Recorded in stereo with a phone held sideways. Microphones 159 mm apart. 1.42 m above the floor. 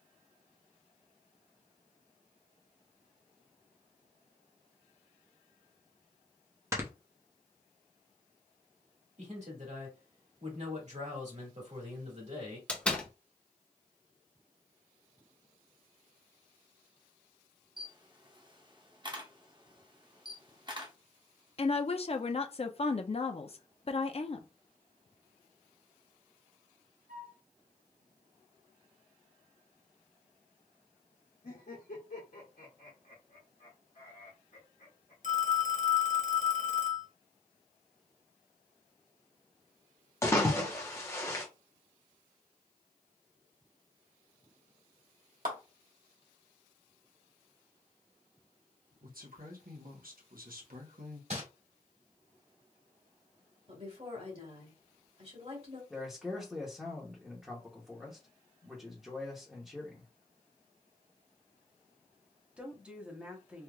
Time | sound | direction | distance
6.7 | snoring | 15° right (ahead or behind) | 0.8 m
9.2 | a man speaking | 50° right (ahead or behind) | 1.9 m
12.7 | a door slam | 10° left (ahead or behind) | 0.7 m
17.8 | a camera shutter | 30° right (ahead or behind) | 0.8 m
21.6 | a woman speaking | 40° left (ahead or behind) | 0.5 m
27.1 | a flute | 65° right (ahead or behind) | 0.6 m
31.4 | laughter | 60° left (ahead or behind) | 1.1 m
35.2 | a phone ringing | 55° left (ahead or behind) | 0.7 m
40.2 | a splash | 20° left (ahead or behind) | 0.9 m
45.5 | a clap | 65° right (ahead or behind) | 1.7 m
49.0 | a man speaking | 75° right (ahead or behind) | 1.1 m
51.3 | crumpling | 50° right (ahead or behind) | 1.9 m
53.7 | a woman speaking | 45° right (ahead or behind) | 1.7 m
55.9 | a man speaking | 5° right (ahead or behind) | 0.9 m
62.6 | a woman speaking | 10° right (ahead or behind) | 1.1 m